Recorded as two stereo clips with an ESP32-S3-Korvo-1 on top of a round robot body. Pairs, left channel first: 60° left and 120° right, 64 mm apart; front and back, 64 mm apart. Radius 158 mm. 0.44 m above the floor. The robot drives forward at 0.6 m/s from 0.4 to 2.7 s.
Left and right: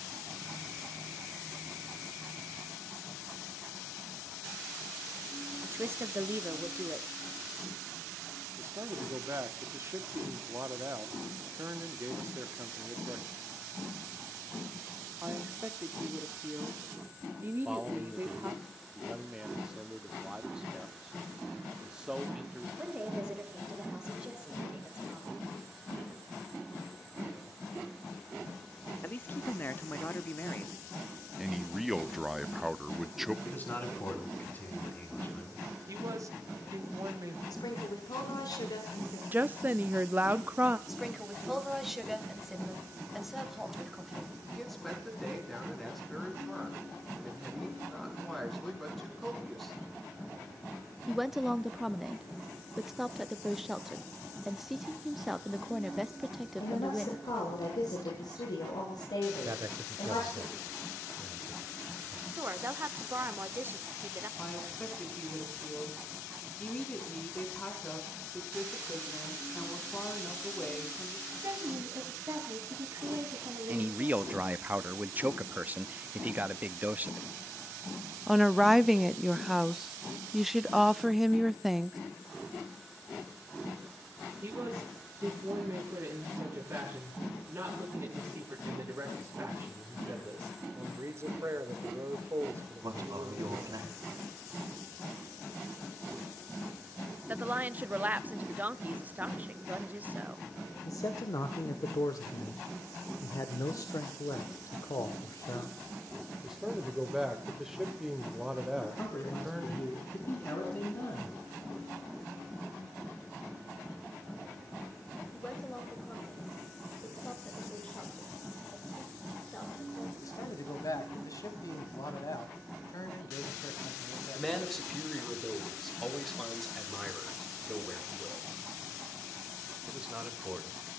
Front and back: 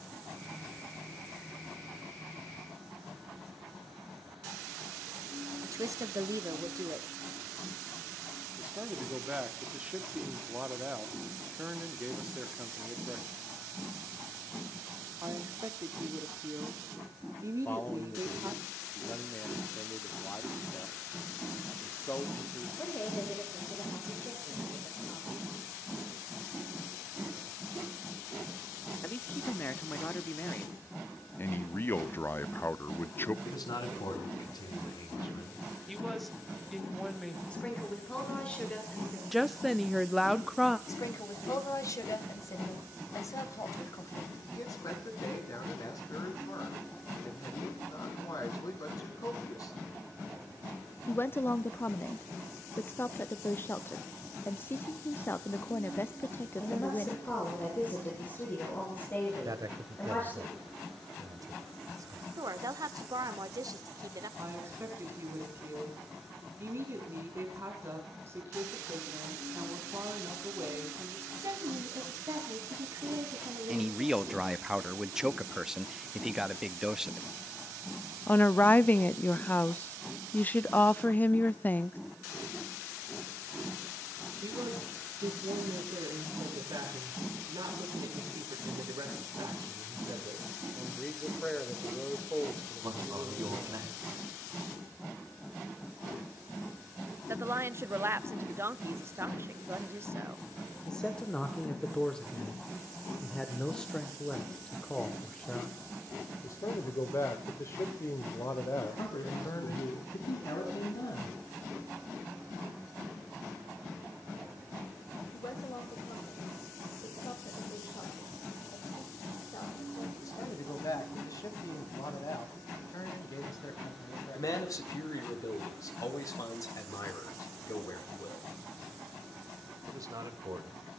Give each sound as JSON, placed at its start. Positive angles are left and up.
{"t": 5.6, "sound": "a woman speaking", "azimuth_deg": -165, "distance_m": 1.1}
{"t": 8.6, "sound": "a man speaking", "azimuth_deg": -120, "distance_m": 1.8}
{"t": 15.2, "sound": "a woman speaking", "azimuth_deg": -170, "distance_m": 1.6}
{"t": 17.6, "sound": "a man speaking", "azimuth_deg": -50, "distance_m": 1.6}
{"t": 22.8, "sound": "a woman speaking", "azimuth_deg": -45, "distance_m": 8.5}
{"t": 29.0, "sound": "a man speaking", "azimuth_deg": 30, "distance_m": 1.1}
{"t": 31.4, "sound": "a man speaking", "azimuth_deg": -35, "distance_m": 0.8}
{"t": 33.5, "sound": "a man speaking", "azimuth_deg": -5, "distance_m": 5.5}
{"t": 35.9, "sound": "a man speaking", "azimuth_deg": -85, "distance_m": 3.5}
{"t": 37.5, "sound": "a woman speaking", "azimuth_deg": 75, "distance_m": 7.5}
{"t": 39.3, "sound": "a woman speaking", "azimuth_deg": -90, "distance_m": 0.8}
{"t": 40.9, "sound": "a woman speaking", "azimuth_deg": -35, "distance_m": 3.0}
{"t": 44.5, "sound": "a man speaking", "azimuth_deg": -30, "distance_m": 5.5}
{"t": 51.1, "sound": "a woman speaking", "azimuth_deg": -35, "distance_m": 0.9}
{"t": 56.6, "sound": "a woman speaking", "azimuth_deg": 65, "distance_m": 9.5}
{"t": 59.4, "sound": "a man speaking", "azimuth_deg": -155, "distance_m": 2.5}
{"t": 62.4, "sound": "a woman speaking", "azimuth_deg": -170, "distance_m": 1.9}
{"t": 64.4, "sound": "a woman speaking", "azimuth_deg": 130, "distance_m": 7.0}
{"t": 71.4, "sound": "a woman speaking", "azimuth_deg": -160, "distance_m": 4.5}
{"t": 73.7, "sound": "a man speaking", "azimuth_deg": -105, "distance_m": 0.8}
{"t": 78.3, "sound": "a woman speaking", "azimuth_deg": -35, "distance_m": 0.8}
{"t": 84.4, "sound": "a man speaking", "azimuth_deg": 175, "distance_m": 6.5}
{"t": 90.8, "sound": "a man speaking", "azimuth_deg": -80, "distance_m": 3.0}
{"t": 92.8, "sound": "a man speaking", "azimuth_deg": -145, "distance_m": 5.5}
{"t": 97.3, "sound": "a woman speaking", "azimuth_deg": -170, "distance_m": 1.0}
{"t": 100.8, "sound": "a man speaking", "azimuth_deg": 75, "distance_m": 2.0}
{"t": 106.4, "sound": "a man speaking", "azimuth_deg": -40, "distance_m": 2.0}
{"t": 108.8, "sound": "a man speaking", "azimuth_deg": 5, "distance_m": 6.5}
{"t": 115.3, "sound": "a woman speaking", "azimuth_deg": -15, "distance_m": 4.0}
{"t": 120.2, "sound": "a man speaking", "azimuth_deg": 30, "distance_m": 4.0}
{"t": 124.3, "sound": "a man speaking", "azimuth_deg": -25, "distance_m": 3.5}
{"t": 129.9, "sound": "a man speaking", "azimuth_deg": 165, "distance_m": 3.5}